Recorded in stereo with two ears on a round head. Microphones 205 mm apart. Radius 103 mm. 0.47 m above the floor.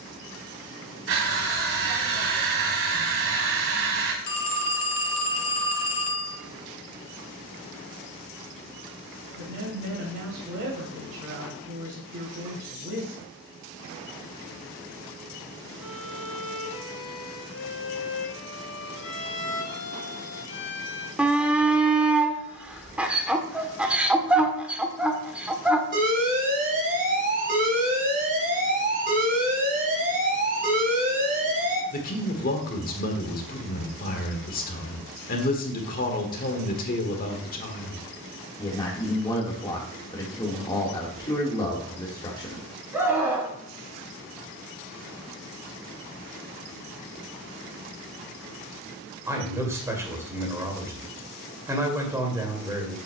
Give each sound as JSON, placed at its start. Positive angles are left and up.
{"t": 1.1, "sound": "crushing", "side_deg": -60, "distance_m": 1.9}
{"t": 4.2, "sound": "a phone ringing", "side_deg": 40, "distance_m": 1.2}
{"t": 9.4, "sound": "a woman speaking", "side_deg": -65, "distance_m": 3.0}
{"t": 15.8, "sound": "a violin", "side_deg": 75, "distance_m": 2.0}
{"t": 21.2, "sound": "a shout", "side_deg": -5, "distance_m": 1.1}
{"t": 25.9, "sound": "an alarm", "side_deg": -40, "distance_m": 5.0}
{"t": 31.9, "sound": "a man speaking", "side_deg": 40, "distance_m": 1.5}
{"t": 38.6, "sound": "a man speaking", "side_deg": 20, "distance_m": 1.4}
{"t": 42.9, "sound": "a scream", "side_deg": -10, "distance_m": 3.0}
{"t": 49.3, "sound": "a man speaking", "side_deg": -15, "distance_m": 2.0}